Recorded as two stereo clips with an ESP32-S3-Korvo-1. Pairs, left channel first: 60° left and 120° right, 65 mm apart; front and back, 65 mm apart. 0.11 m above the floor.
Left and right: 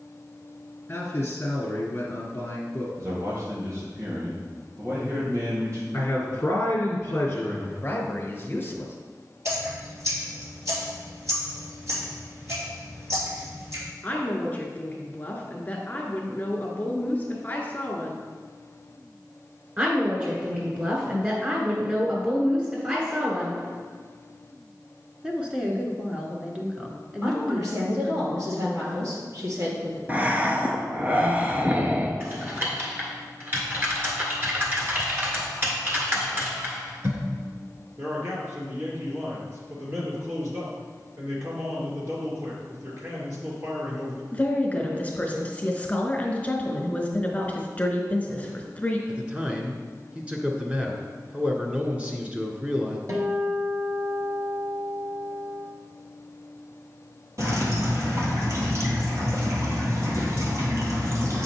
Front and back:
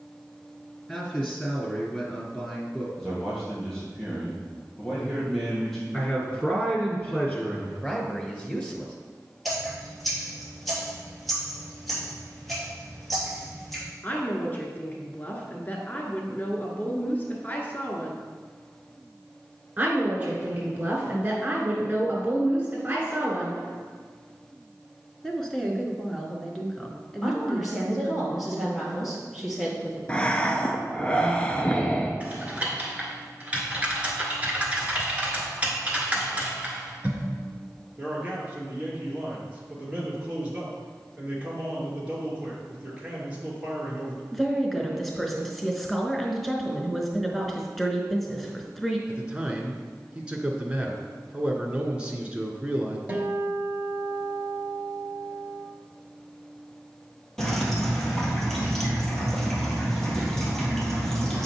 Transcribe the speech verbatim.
Half his salary went on buying As I books. watched them disappearing, a white haired man reached. I have pride and pleasure in it. Bribery is useless. I know what you're thinking, Bluff, and that I wouldn't know a bull moose if I saw one. I know what you're thinking, Bluff, and that I wouldn't know a bull moose if I saw one. They will stay a good while when they do come. And I don't understand it at all, Missus Van Raffles, she said flippantly. There are gaps in the Yankee lines, but the men have closed up, and they come on at the double quick with their cannons still firing over the... Very good of this person to see a scholar and a gentleman who has been about his dirty business for three... At the time, he took up the matter. However, no one seems to have realized...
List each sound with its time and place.
0.9 s a man speaking: 75° left, 1.5 m
3.0 s a man speaking: 85° right, 2.5 m
5.9 s a man speaking: 70° left, 1.7 m
7.8 s a man speaking: 55° left, 1.2 m
9.4 s dripping: 90° right, 3 m
14.0 s a woman speaking: 25° left, 1.2 m
19.8 s a woman speaking: 145° right, 1.5 m
25.2 s a woman speaking: 75° right, 1.1 m
27.2 s a woman speaking: 95° right, 2.5 m
30.1 s breathing: 65° right, 0.7 m
32.2 s typing on a keyboard: 125° right, 1.6 m
38.0 s a man speaking: 120° right, 2.5 m
44.3 s a woman speaking: 85° left, 1.1 m
49.1 s a man speaking: 135° right, 1.1 m
53.1 s a guitar: 125° right, 1.3 m
57.4 s dripping: 85° right, 1.8 m